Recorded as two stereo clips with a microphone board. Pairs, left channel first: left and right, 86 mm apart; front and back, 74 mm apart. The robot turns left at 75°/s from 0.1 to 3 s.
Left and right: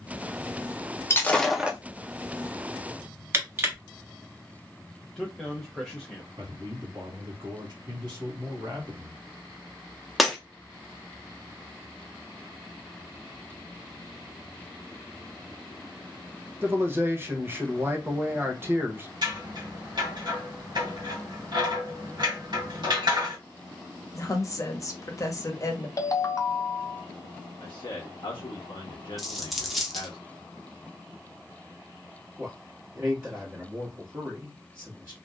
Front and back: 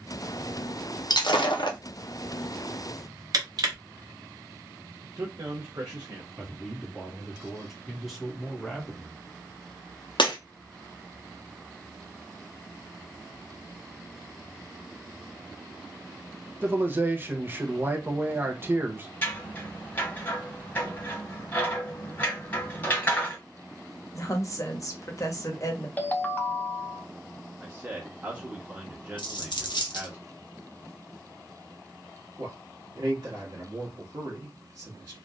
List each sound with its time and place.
1.1 s breaking glass: 30° left, 0.6 m; by 1.8 s 20° right, 0.6 m
3.3 s crushing: 150° right, 1.1 m
5.0 s a man speaking: 175° left, 0.7 m
6.4 s a man speaking: 90° right, 1.6 m
10.2 s breaking glass: straight ahead, 0.7 m
16.6 s a man speaking: 135° right, 0.7 m
19.2 s scissors: 60° right, 2 m
24.1 s a woman speaking: 40° left, 0.9 m
26.0 s a ringtone: 60° left, 0.5 m
27.6 s a man speaking: 110° left, 0.8 m
29.2 s a dropped coin: straight ahead, 0.7 m
32.4 s a man speaking: 150° right, 1.2 m